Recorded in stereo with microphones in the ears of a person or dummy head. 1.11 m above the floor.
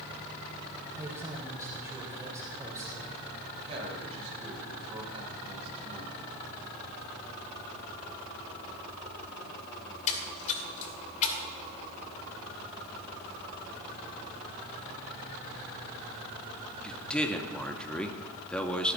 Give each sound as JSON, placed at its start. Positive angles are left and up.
{"t": 0.9, "sound": "a woman speaking", "side_deg": -15, "distance_m": 4.5}
{"t": 3.5, "sound": "a woman speaking", "side_deg": -35, "distance_m": 6.0}
{"t": 10.1, "sound": "a splash", "side_deg": 35, "distance_m": 2.0}
{"t": 16.8, "sound": "a man speaking", "side_deg": 5, "distance_m": 1.7}